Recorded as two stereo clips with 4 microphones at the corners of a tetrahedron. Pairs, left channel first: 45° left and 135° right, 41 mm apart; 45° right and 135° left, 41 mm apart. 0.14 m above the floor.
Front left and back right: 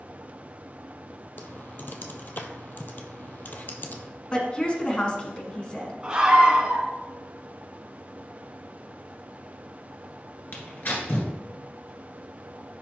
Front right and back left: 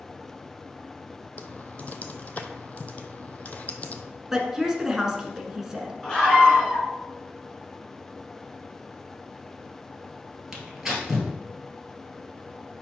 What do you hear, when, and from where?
1.4 s typing on a keyboard: 10° left, 0.7 m
4.3 s a woman speaking: 75° left, 1.3 m
6.0 s a scream: 95° right, 1.3 m
10.5 s tearing paper: 60° left, 2 m